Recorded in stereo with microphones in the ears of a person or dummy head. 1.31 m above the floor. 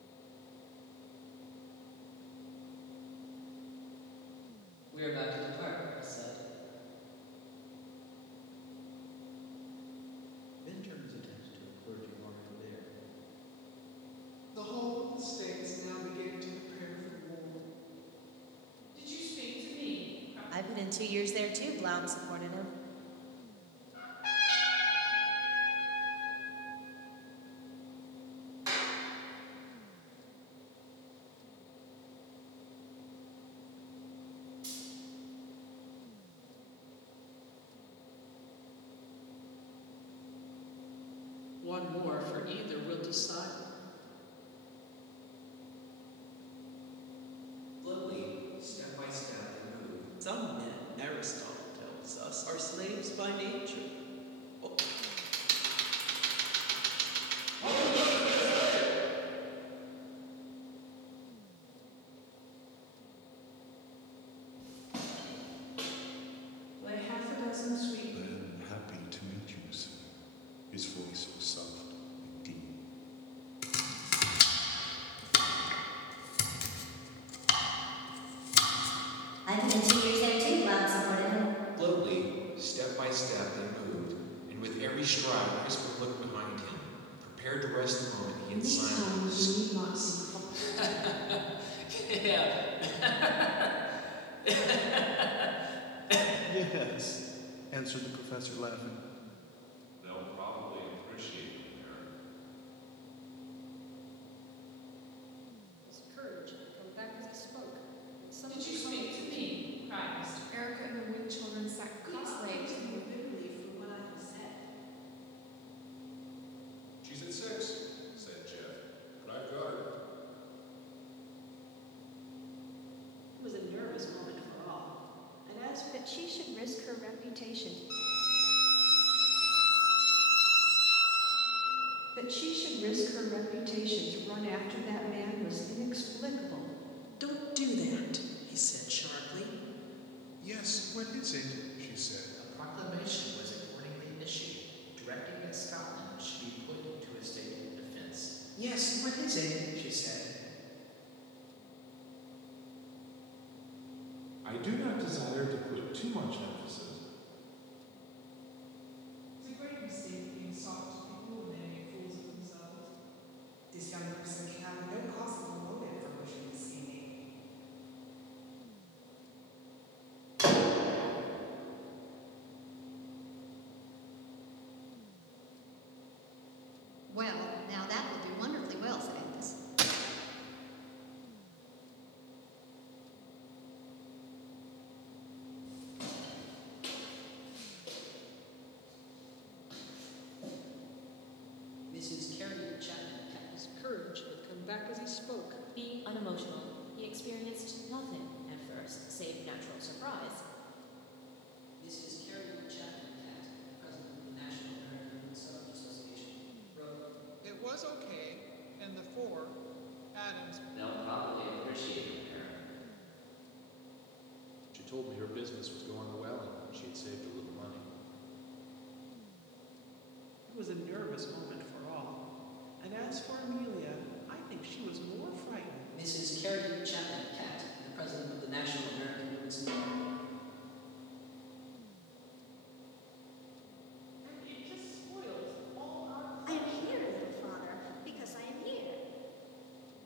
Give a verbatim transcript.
We are about to depart, he said. Then turned his attention to a clergy already there. The whole of the state is now beginning to prepare for war. Did you speak to me? I've been in two years there too, Blount supported him. One more for either will decide. Slowly, step by step, they move. Some men, Aristotle tells us, are slaves by nature. Oh. Lay half a dozen sweet. I'm happy to meet you, sir. His voice was soft and deep. I've been two years there too, Blount supported him. Slowly, step by step, they moved, and with every stride, Crispin looked behind him, prepared to rest the moment he had signed. Yeah. Yes, answered the professor, laughing. They'll probably appreciate it there. His courage had come back as he spoke. Did you speak to me? cried Mister Erica and the Wind Children sat cross-legged and were bitterly for what I had said. She's at six, said Jeff, but I've got her. It was a nervous moment for all, and asked that she should risk her reputation. That she should risk her reputation to run after that man was inexplicable. Don't do that, he said sharply. Yes, what is it? She said. A proclamation was accordingly issued, directing that Scotland should be put into a state of defense. Yes, what is it? She said. I do not desire to put too much emphasis. It's a great mistake being soft to people when they make fools of themselves. This young person can have no possible motive for wishing to see me. Well, now that will do wonderfully well, said Angus. Missus Carrie Chapman kept his courage had come back as he spoke. Being unemotional, he experienced nothing at first, save natural surprise. Missus Carrie Chapman Cat, president of the National American Suffrage Association, wrote, "It was okay, and the four, Adams..." They'll probably appreciate it, Karen. She told me her business was going well and she had saved a little money. It was a nervous moment for all, and as for Amelia, I think she was more frightened. Missus Carrie Chapman Cat, the president of the National American Women's Association. It just spoils all our... I am here, little father, because I am here.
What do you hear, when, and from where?
4.9 s a man speaking: 25° left (ahead or behind), 2 m
10.6 s a man speaking: 35° left (ahead or behind), 1.0 m
14.5 s a woman speaking: 25° left (ahead or behind), 2 m
18.9 s a woman speaking: centre (ahead or behind), 2.5 m
20.5 s a woman speaking: 60° right (ahead or behind), 0.5 m
23.9 s a trumpet: 55° left (ahead or behind), 2 m
28.7 s a clap: 15° right (ahead or behind), 1.8 m
34.6 s a dropped coin: 20° right (ahead or behind), 3 m
41.6 s a woman speaking: 85° left, 1.0 m
47.8 s a man speaking: 70° left (ahead or behind), 3 m
50.2 s a woman speaking: 50° right (ahead or behind), 1.0 m
54.8 s typing on a keyboard: 50° right (ahead or behind), 0.8 m
57.6 s a shout: 30° right (ahead or behind), 1.0 m
64.6 s footsteps: 5° right (ahead or behind), 1.3 m; by 65.9 s 10° left (ahead or behind), 2 m
66.8 s a woman speaking: 40° left (ahead or behind), 2 m
68.1 s a man speaking: 55° left (ahead or behind), 0.9 m
73.6 s chopping: 50° left (ahead or behind), 0.7 m
79.5 s a woman speaking: 15° right (ahead or behind), 1.9 m
81.8 s a man speaking: 55° right (ahead or behind), 1.3 m
88.5 s a woman speaking: 10° left (ahead or behind), 1.1 m
90.5 s laughter: 90° left, 1.1 m
96.5 s a man speaking: 25° left (ahead or behind), 0.6 m
100.0 s a man speaking: 50° right (ahead or behind), 1.9 m
105.8 s a woman speaking: 85° right, 1.1 m
108.5 s a woman speaking: 5° left (ahead or behind), 2.5 m
110.5 s a woman speaking: 20° right (ahead or behind), 1.1 m
112.1 s a woman speaking: 65° left (ahead or behind), 2.5 m
117.0 s a man speaking: 80° left, 2 m
123.3 s a woman speaking: 60° right (ahead or behind), 1.0 m
125.9 s a woman speaking: centre (ahead or behind), 0.7 m
127.9 s a violin: 80° left, 3 m
132.2 s a woman speaking: 5° right (ahead or behind), 1.0 m
137.2 s a woman speaking: 75° left (ahead or behind), 1.0 m
140.4 s a man speaking: 50° left (ahead or behind), 0.8 m
142.4 s a man speaking: 50° right (ahead or behind), 1.8 m
148.6 s a man speaking: 25° left (ahead or behind), 1.8 m
154.4 s a man speaking: 30° right (ahead or behind), 1.2 m
159.4 s a woman speaking: 15° right (ahead or behind), 1.7 m
163.7 s a woman speaking: 50° right (ahead or behind), 1.7 m
170.4 s a door slam: 15° right (ahead or behind), 2 m
177.1 s a woman speaking: 70° right (ahead or behind), 0.9 m
179.8 s a gunshot: 65° right (ahead or behind), 0.7 m
185.7 s footsteps: 50° left (ahead or behind), 2.0 m; by 190.5 s centre (ahead or behind), 3.5 m
191.9 s a man speaking: centre (ahead or behind), 1.3 m
193.5 s a woman speaking: 30° left (ahead or behind), 0.6 m
195.8 s a woman speaking: 35° left (ahead or behind), 0.8 m
201.8 s a man speaking: 80° left, 2.5 m
207.4 s a woman speaking: 90° right, 0.6 m
210.8 s a man speaking: 85° left, 1.0 m
214.7 s a man speaking: 20° right (ahead or behind), 0.6 m
220.5 s a woman speaking: 50° right (ahead or behind), 0.8 m
225.9 s a man speaking: 15° left (ahead or behind), 1.7 m
229.7 s a snare drum: 70° right (ahead or behind), 1.3 m
234.2 s a woman speaking: 15° right (ahead or behind), 2 m
236.5 s a woman speaking: 75° left (ahead or behind), 1.0 m